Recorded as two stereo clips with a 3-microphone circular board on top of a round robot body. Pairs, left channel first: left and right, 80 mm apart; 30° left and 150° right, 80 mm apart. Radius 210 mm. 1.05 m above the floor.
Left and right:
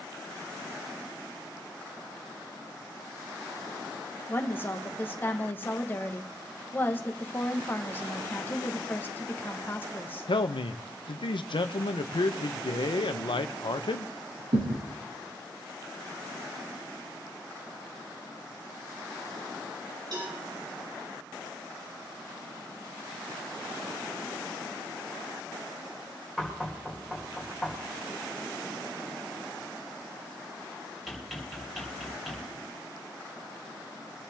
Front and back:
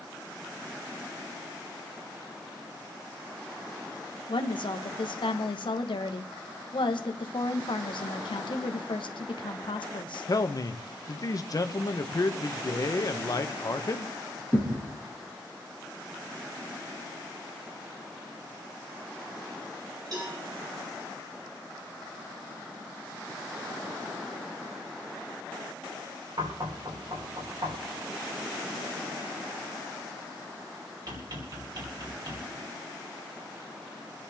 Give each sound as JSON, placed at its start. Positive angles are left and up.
{"t": 4.3, "sound": "a woman speaking", "azimuth_deg": 25, "distance_m": 1.4}
{"t": 10.3, "sound": "a man speaking", "azimuth_deg": 75, "distance_m": 0.9}
{"t": 14.5, "sound": "a thud", "azimuth_deg": -80, "distance_m": 4.0}
{"t": 20.1, "sound": "a cowbell", "azimuth_deg": -115, "distance_m": 7.0}
{"t": 26.4, "sound": "knocking", "azimuth_deg": 180, "distance_m": 4.5}